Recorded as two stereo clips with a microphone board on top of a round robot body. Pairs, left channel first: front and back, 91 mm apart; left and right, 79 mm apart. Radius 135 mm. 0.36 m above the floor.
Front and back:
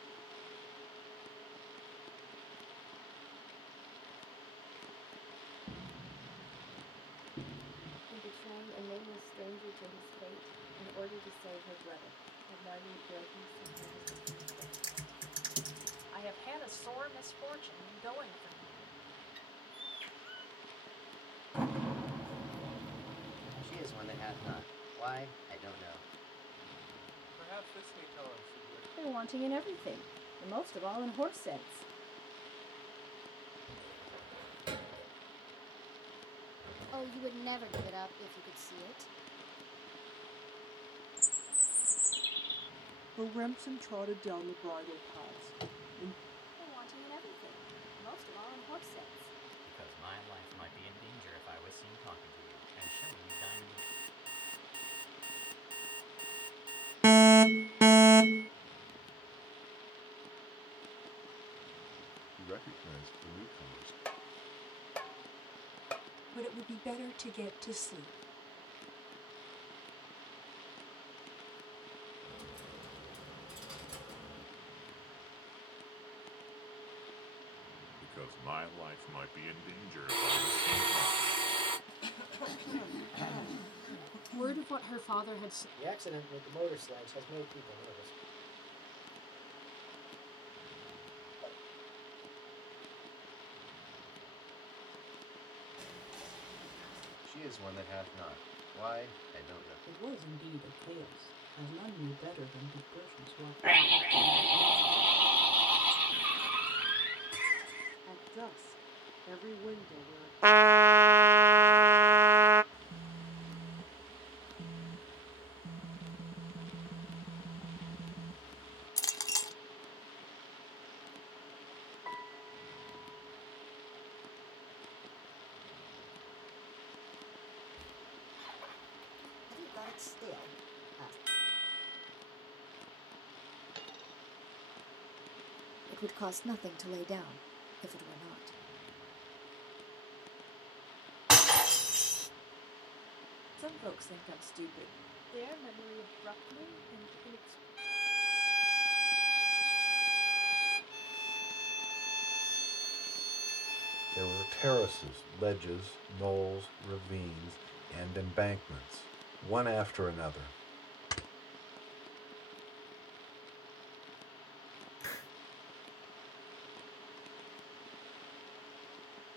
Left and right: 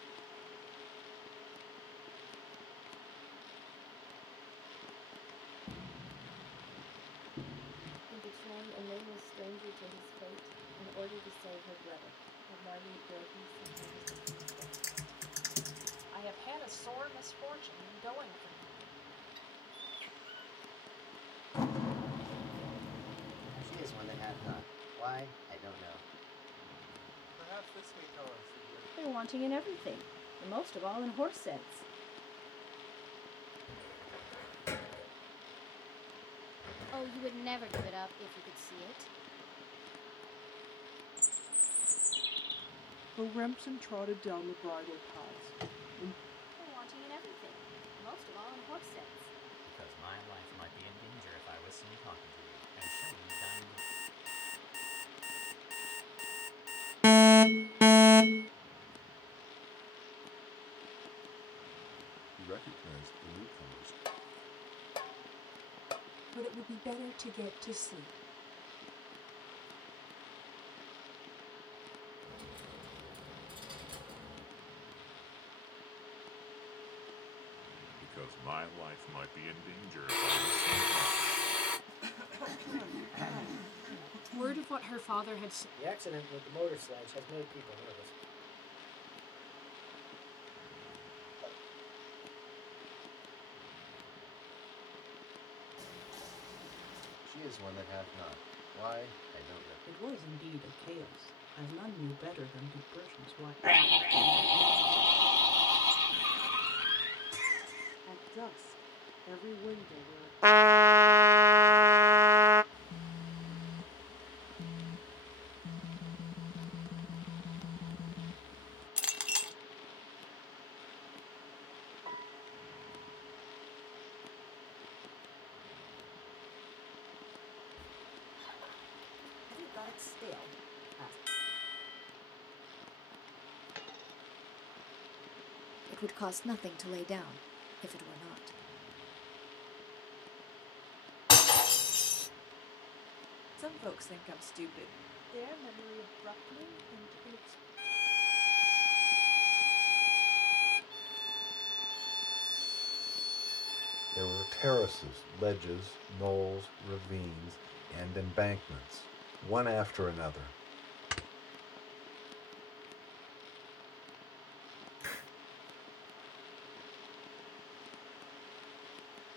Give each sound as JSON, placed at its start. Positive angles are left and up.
{"t": 5.7, "sound": "footsteps", "azimuth_deg": -150, "distance_m": 1.3}
{"t": 8.1, "sound": "a woman speaking", "azimuth_deg": -80, "distance_m": 1.9}
{"t": 13.7, "sound": "typing on a keyboard", "azimuth_deg": -150, "distance_m": 1.4}
{"t": 16.1, "sound": "a woman speaking", "azimuth_deg": -110, "distance_m": 2.0}
{"t": 19.4, "sound": "a bird", "azimuth_deg": -105, "distance_m": 1.5}
{"t": 21.5, "sound": "a door slam", "azimuth_deg": 110, "distance_m": 1.4}
{"t": 23.6, "sound": "a man speaking", "azimuth_deg": -75, "distance_m": 1.7}
{"t": 27.4, "sound": "a man speaking", "azimuth_deg": -115, "distance_m": 2.0}
{"t": 29.0, "sound": "a woman speaking", "azimuth_deg": -160, "distance_m": 1.2}
{"t": 33.7, "sound": "a cupboard door", "azimuth_deg": 150, "distance_m": 0.5}
{"t": 36.9, "sound": "a woman speaking", "azimuth_deg": -160, "distance_m": 1.0}
{"t": 41.2, "sound": "a bird", "azimuth_deg": -60, "distance_m": 1.2}
{"t": 43.2, "sound": "a woman speaking", "azimuth_deg": 155, "distance_m": 1.0}
{"t": 45.1, "sound": "a drawer", "azimuth_deg": -30, "distance_m": 1.2}
{"t": 46.6, "sound": "a woman speaking", "azimuth_deg": -20, "distance_m": 1.5}
{"t": 49.7, "sound": "a man speaking", "azimuth_deg": 125, "distance_m": 1.4}
{"t": 52.8, "sound": "an alarm clock", "azimuth_deg": 180, "distance_m": 1.4}
{"t": 57.0, "sound": "an alarm", "azimuth_deg": -135, "distance_m": 1.0}
{"t": 62.4, "sound": "a man speaking", "azimuth_deg": 65, "distance_m": 0.9}
{"t": 64.0, "sound": "tapping", "azimuth_deg": 80, "distance_m": 0.6}
{"t": 66.3, "sound": "a woman speaking", "azimuth_deg": -95, "distance_m": 1.9}
{"t": 72.2, "sound": "a dropped coin", "azimuth_deg": -100, "distance_m": 2.0}
{"t": 78.0, "sound": "a man speaking", "azimuth_deg": -130, "distance_m": 0.9}
{"t": 80.1, "sound": "a blender", "azimuth_deg": -165, "distance_m": 1.9}
{"t": 81.9, "sound": "throat clearing", "azimuth_deg": -35, "distance_m": 0.6}
{"t": 84.3, "sound": "a woman speaking", "azimuth_deg": 0, "distance_m": 1.1}
{"t": 85.8, "sound": "a man speaking", "azimuth_deg": -150, "distance_m": 1.9}
{"t": 91.4, "sound": "a cowbell", "azimuth_deg": -35, "distance_m": 1.7}
{"t": 95.8, "sound": "whispering", "azimuth_deg": -100, "distance_m": 1.3}
{"t": 97.3, "sound": "a man speaking", "azimuth_deg": -100, "distance_m": 2.0}
{"t": 99.9, "sound": "a woman speaking", "azimuth_deg": -170, "distance_m": 1.9}
{"t": 103.6, "sound": "a scream", "azimuth_deg": -115, "distance_m": 1.9}
{"t": 108.1, "sound": "a woman speaking", "azimuth_deg": 105, "distance_m": 0.9}
{"t": 110.4, "sound": "a trumpet", "azimuth_deg": -130, "distance_m": 0.5}
{"t": 112.7, "sound": "a phone buzzing", "azimuth_deg": 115, "distance_m": 0.6}
{"t": 119.0, "sound": "a clink", "azimuth_deg": -20, "distance_m": 0.8}
{"t": 122.0, "sound": "a piano", "azimuth_deg": -115, "distance_m": 1.2}
{"t": 127.8, "sound": "a squeak", "azimuth_deg": -105, "distance_m": 2.0}
{"t": 129.5, "sound": "a man speaking", "azimuth_deg": -150, "distance_m": 1.2}
{"t": 131.3, "sound": "a chime", "azimuth_deg": 125, "distance_m": 1.3}
{"t": 133.8, "sound": "a dropped coin", "azimuth_deg": -155, "distance_m": 0.8}
{"t": 135.9, "sound": "a woman speaking", "azimuth_deg": 175, "distance_m": 0.9}
{"t": 141.3, "sound": "breaking glass", "azimuth_deg": 100, "distance_m": 0.9}
{"t": 143.6, "sound": "a woman speaking", "azimuth_deg": 180, "distance_m": 1.6}
{"t": 145.3, "sound": "a woman speaking", "azimuth_deg": -115, "distance_m": 1.2}
{"t": 147.8, "sound": "a violin", "azimuth_deg": 100, "distance_m": 0.9}
{"t": 150.9, "sound": "a violin", "azimuth_deg": -120, "distance_m": 1.7}
{"t": 154.2, "sound": "a man speaking", "azimuth_deg": -125, "distance_m": 1.8}
{"t": 161.1, "sound": "snoring", "azimuth_deg": -20, "distance_m": 1.4}
{"t": 165.0, "sound": "a hiss", "azimuth_deg": -40, "distance_m": 1.3}